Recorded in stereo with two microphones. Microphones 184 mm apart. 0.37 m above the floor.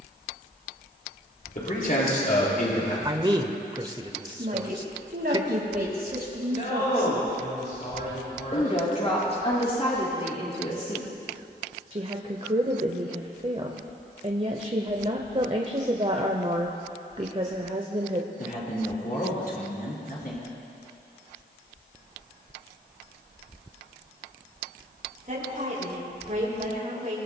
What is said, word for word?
I mean, proceeded Miss Jones, "Technique No! Jones started before Udo dropped undecidedly into a seat. She had concluded that he had failed, and yet she had not felt anxious about Armand because her husband had... There had been no quarrel between them, nothing. Then quietly, Brave led her away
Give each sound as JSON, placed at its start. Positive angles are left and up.
{"t": 1.6, "sound": "a man speaking", "side_deg": 50, "distance_m": 7.5}
{"t": 3.0, "sound": "a man speaking", "side_deg": -25, "distance_m": 1.0}
{"t": 4.4, "sound": "a woman speaking", "side_deg": -60, "distance_m": 3.0}
{"t": 6.5, "sound": "a man speaking", "side_deg": 50, "distance_m": 6.5}
{"t": 8.5, "sound": "a woman speaking", "side_deg": 35, "distance_m": 5.5}
{"t": 11.9, "sound": "a woman speaking", "side_deg": -35, "distance_m": 1.0}
{"t": 18.4, "sound": "a man speaking", "side_deg": 55, "distance_m": 5.5}
{"t": 25.3, "sound": "a woman speaking", "side_deg": -45, "distance_m": 6.5}